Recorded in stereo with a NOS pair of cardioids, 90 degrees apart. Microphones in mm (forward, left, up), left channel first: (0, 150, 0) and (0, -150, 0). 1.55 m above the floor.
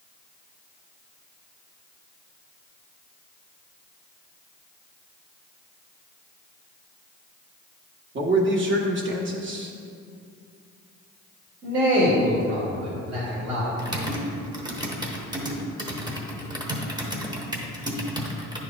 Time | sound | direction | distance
8.2 | a man speaking | 40° right | 1.2 m
11.6 | a man speaking | 55° right | 1.9 m
13.8 | typing on a keyboard | 15° right | 1.1 m